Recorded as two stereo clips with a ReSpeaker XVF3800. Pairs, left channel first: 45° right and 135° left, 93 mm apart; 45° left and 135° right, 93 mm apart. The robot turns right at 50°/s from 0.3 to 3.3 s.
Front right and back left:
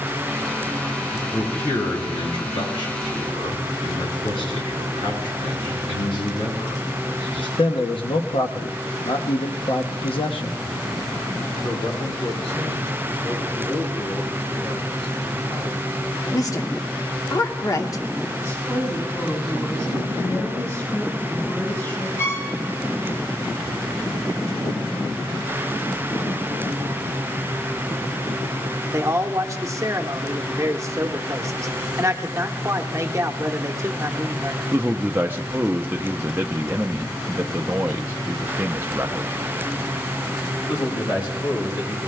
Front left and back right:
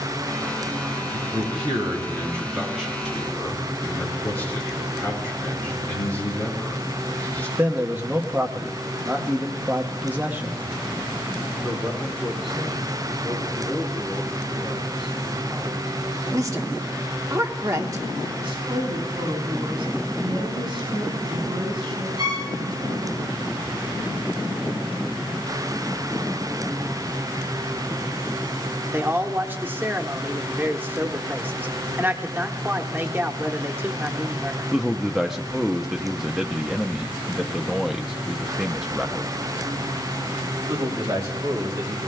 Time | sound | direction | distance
1.1 | a man speaking | 135° right | 6.5 m
7.6 | a man speaking | 65° right | 1.1 m
11.6 | a man speaking | 45° right | 8.5 m
16.3 | a woman speaking | 90° right | 1.1 m
18.4 | a woman speaking | 105° right | 8.5 m
22.2 | a violin | 100° right | 2.5 m
28.9 | a man speaking | 170° left | 0.9 m
34.7 | a man speaking | 145° left | 0.6 m
40.7 | a man speaking | 80° right | 4 m